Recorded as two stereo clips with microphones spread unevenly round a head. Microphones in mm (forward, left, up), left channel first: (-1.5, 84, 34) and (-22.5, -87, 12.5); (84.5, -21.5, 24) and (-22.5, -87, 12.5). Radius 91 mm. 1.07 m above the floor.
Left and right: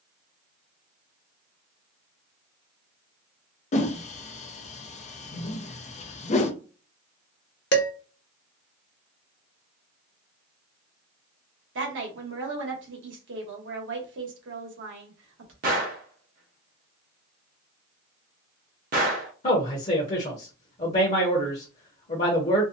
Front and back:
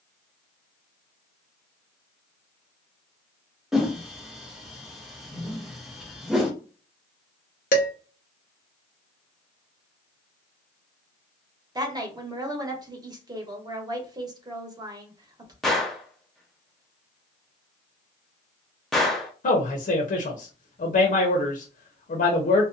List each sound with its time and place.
3.7 s a whoosh: 130° left, 0.5 m
7.7 s dishes clattering: 50° left, 0.7 m
11.8 s a woman speaking: 90° right, 1.0 m
15.6 s a gunshot: 55° right, 0.8 m
19.4 s a man speaking: 30° left, 0.7 m